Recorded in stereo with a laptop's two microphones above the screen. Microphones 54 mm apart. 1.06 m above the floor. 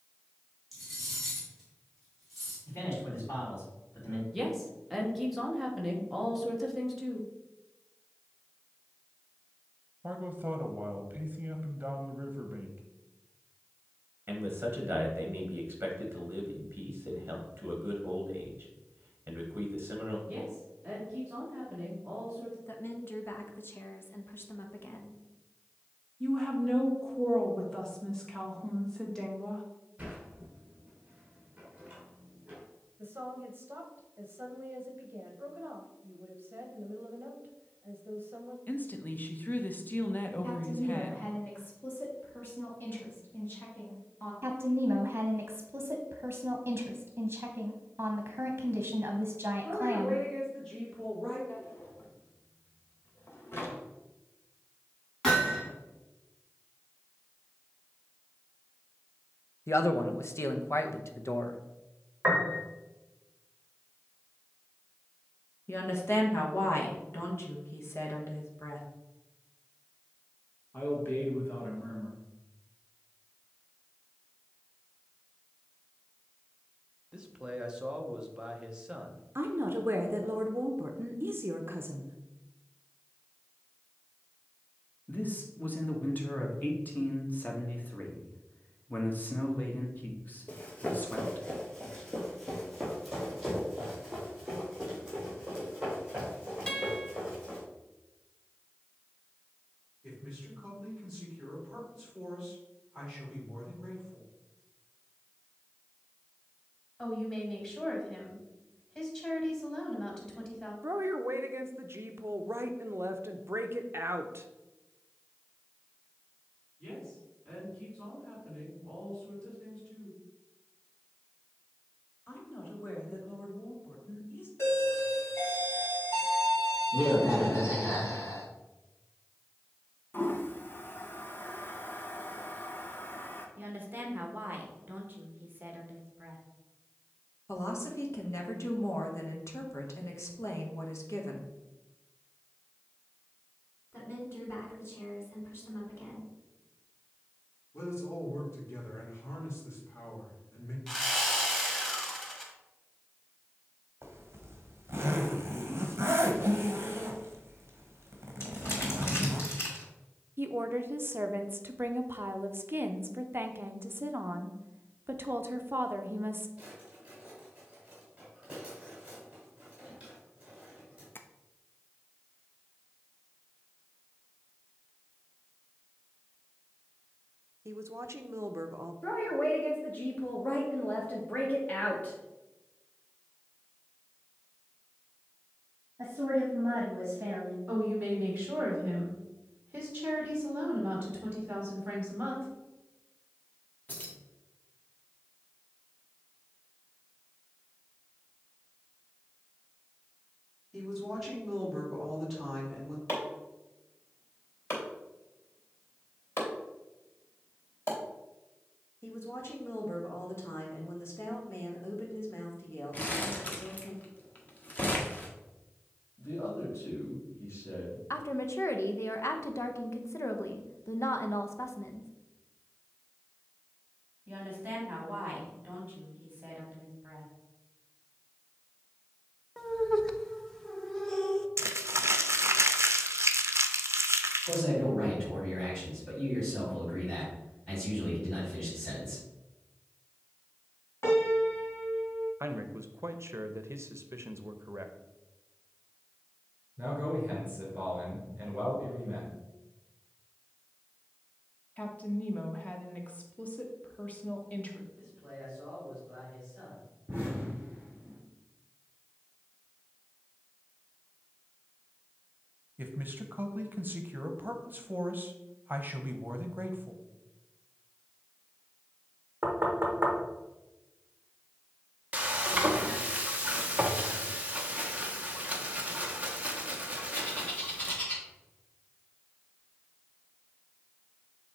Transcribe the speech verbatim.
Finished with his bottles. Put them in. Yes, and keeps on happening. All sorts of things too. Margot thought a while, pacing up and down the riverbank. And with such a diet, they may be expected to live in peace and health to a good old age and bequeath a similar. Yes, and keeps on happening. All sorts of. Min drew back the chairs and pushed them up again. You have no quarrel with us, Miss Calhoun, said Dengwa. The song had stopped as suddenly as it began. Broken off, you would have said, in the middle of a note, as though someone. Instantly, she threw the steel net over Captain his Nemo head. had an explicit personal interest in checking on. Captain Nemo had an explicit personal interest in checking on the current condition of this giant clam. Right against the G pole, right now. The other one was stealing quietly to the door. You understand now why, don't you? He said under his breath. I obeyed without a murmur. This play I saw was by his son. I'm not aware that Lord Warburton is your cousin. This was in the winter of eighteen seventy-three, when the snow-laden peaks were swept. If Mister Copley can secure apartments for us, I shall be more than grateful. Oh, you may make sure of him. His charities alone amount to twenty thousand. Throw your weight against the G-pole right and left and break it out. Yes, and keeps on happening. All sorts of things too. I'm not aware that Lord Warburton is. Yeah. You understand now why, don't you? He said under his breath. Philosophy can never do more than interpret and explain what is given. The men drew back the chairs and pushed them up again. Let us all work together and harness this power and make... He ordered his servants to bring a pile of skins for Thankan to sit on, but told her father he must... He was watching Milburg all... Throw your weight against the G-pole right and left and break it out. A sort of mud was found. Oh, you may make sure of him. His charities alone amount to twenty thousand francs a month. He was watching Milburg all the time and with... He was watching Milburg all the time, and when the stout man opened his mouth to yell... The other two, he said... After maturity, they are apt to darken considerably, though not in all specimens. You understand now why, don't you? He said under his breath. Of course, I have no right to order your actions, but you yourself will agree that, as usually, he did not finish his sentence. Heinrich was quite sure that his suspicions were correct. Now go we hence, said Balin, and well be we met. Captain Nemo had an explicit personal interest. This play I saw was by his son. If Mister Copley can secure apartments for us, I shall be more than grateful.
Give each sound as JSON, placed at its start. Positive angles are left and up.
{"t": 0.7, "sound": "cutlery clinking", "side_deg": 0, "distance_m": 1.8}
{"t": 2.7, "sound": "a man speaking", "side_deg": 75, "distance_m": 3.0}
{"t": 4.3, "sound": "a woman speaking", "side_deg": 0, "distance_m": 1.0}
{"t": 10.0, "sound": "a man speaking", "side_deg": -30, "distance_m": 0.8}
{"t": 14.3, "sound": "a man speaking", "side_deg": -45, "distance_m": 1.1}
{"t": 20.3, "sound": "a woman speaking", "side_deg": -15, "distance_m": 1.2}
{"t": 22.7, "sound": "a woman speaking", "side_deg": 50, "distance_m": 0.8}
{"t": 26.2, "sound": "a woman speaking", "side_deg": 10, "distance_m": 1.2}
{"t": 30.0, "sound": "a sliding door", "side_deg": -25, "distance_m": 2.0}
{"t": 33.0, "sound": "a woman speaking", "side_deg": -45, "distance_m": 1.1}
{"t": 38.7, "sound": "a woman speaking", "side_deg": 40, "distance_m": 0.8}
{"t": 40.4, "sound": "a woman speaking", "side_deg": 45, "distance_m": 1.8}
{"t": 44.4, "sound": "a woman speaking", "side_deg": -50, "distance_m": 0.8}
{"t": 49.6, "sound": "a woman speaking", "side_deg": 10, "distance_m": 2.0}
{"t": 51.5, "sound": "a drawer", "side_deg": 55, "distance_m": 1.2}
{"t": 55.2, "sound": "hammering", "side_deg": 5, "distance_m": 2.5}
{"t": 59.7, "sound": "a man speaking", "side_deg": 70, "distance_m": 0.6}
{"t": 62.2, "sound": "a piano", "side_deg": -45, "distance_m": 1.3}
{"t": 65.7, "sound": "a woman speaking", "side_deg": 65, "distance_m": 1.2}
{"t": 70.7, "sound": "a man speaking", "side_deg": 45, "distance_m": 1.6}
{"t": 77.1, "sound": "a man speaking", "side_deg": -20, "distance_m": 0.7}
{"t": 79.3, "sound": "a woman speaking", "side_deg": -50, "distance_m": 0.6}
{"t": 85.1, "sound": "a man speaking", "side_deg": 40, "distance_m": 1.4}
{"t": 90.5, "sound": "running footsteps", "side_deg": 35, "distance_m": 1.4}
{"t": 96.7, "sound": "a guitar", "side_deg": 20, "distance_m": 1.9}
{"t": 100.0, "sound": "a man speaking", "side_deg": -15, "distance_m": 3.0}
{"t": 107.0, "sound": "a woman speaking", "side_deg": 20, "distance_m": 2.5}
{"t": 110.8, "sound": "a woman speaking", "side_deg": -60, "distance_m": 0.6}
{"t": 116.8, "sound": "a woman speaking", "side_deg": 10, "distance_m": 3.0}
{"t": 122.3, "sound": "a woman speaking", "side_deg": 50, "distance_m": 2.5}
{"t": 124.6, "sound": "a doorbell", "side_deg": 75, "distance_m": 2.5}
{"t": 130.1, "sound": "a toilet flushing", "side_deg": 45, "distance_m": 0.7}
{"t": 133.6, "sound": "a woman speaking", "side_deg": -40, "distance_m": 1.0}
{"t": 137.5, "sound": "a woman speaking", "side_deg": 80, "distance_m": 1.1}
{"t": 143.9, "sound": "a woman speaking", "side_deg": 70, "distance_m": 3.0}
{"t": 147.7, "sound": "a man speaking", "side_deg": 75, "distance_m": 2.0}
{"t": 150.9, "sound": "sawing", "side_deg": 5, "distance_m": 1.6}
{"t": 154.0, "sound": "a zipper", "side_deg": -60, "distance_m": 0.9}
{"t": 158.4, "sound": "crumpling", "side_deg": 65, "distance_m": 3.0}
{"t": 160.4, "sound": "a woman speaking", "side_deg": -50, "distance_m": 0.6}
{"t": 166.6, "sound": "a drawer", "side_deg": -25, "distance_m": 2.0}
{"t": 171.2, "sound": "tapping", "side_deg": 50, "distance_m": 0.5}
{"t": 177.7, "sound": "a woman speaking", "side_deg": -70, "distance_m": 0.6}
{"t": 179.0, "sound": "a woman speaking", "side_deg": 35, "distance_m": 1.2}
{"t": 186.0, "sound": "a woman speaking", "side_deg": -60, "distance_m": 1.2}
{"t": 187.7, "sound": "a woman speaking", "side_deg": -30, "distance_m": 1.4}
{"t": 193.9, "sound": "keys jangling", "side_deg": 40, "distance_m": 1.7}
{"t": 200.7, "sound": "a woman speaking", "side_deg": -5, "distance_m": 2.0}
{"t": 203.1, "sound": "chopping", "side_deg": 60, "distance_m": 2.5}
{"t": 209.0, "sound": "a woman speaking", "side_deg": 65, "distance_m": 1.8}
{"t": 212.9, "sound": "crumpling", "side_deg": 35, "distance_m": 1.4}
{"t": 216.2, "sound": "a man speaking", "side_deg": 75, "distance_m": 2.5}
{"t": 218.1, "sound": "a woman speaking", "side_deg": 75, "distance_m": 0.6}
{"t": 224.3, "sound": "a woman speaking", "side_deg": -35, "distance_m": 2.0}
{"t": 229.6, "sound": "laughter", "side_deg": 10, "distance_m": 0.7}
{"t": 231.6, "sound": "crumpling", "side_deg": -65, "distance_m": 0.5}
{"t": 234.4, "sound": "a man speaking", "side_deg": 15, "distance_m": 3.0}
{"t": 241.0, "sound": "a piano", "side_deg": 65, "distance_m": 1.9}
{"t": 242.4, "sound": "a man speaking", "side_deg": -65, "distance_m": 0.6}
{"t": 246.8, "sound": "a man speaking", "side_deg": -40, "distance_m": 3.0}
{"t": 251.8, "sound": "a woman speaking", "side_deg": 30, "distance_m": 1.2}
{"t": 255.0, "sound": "a man speaking", "side_deg": -15, "distance_m": 2.5}
{"t": 257.1, "sound": "an explosion", "side_deg": -40, "distance_m": 2.5}
{"t": 262.8, "sound": "a man speaking", "side_deg": -40, "distance_m": 0.8}
{"t": 269.4, "sound": "knocking", "side_deg": -40, "distance_m": 1.0}
{"t": 272.1, "sound": "frying", "side_deg": -30, "distance_m": 0.6}
{"t": 277.1, "sound": "a bird", "side_deg": 35, "distance_m": 1.8}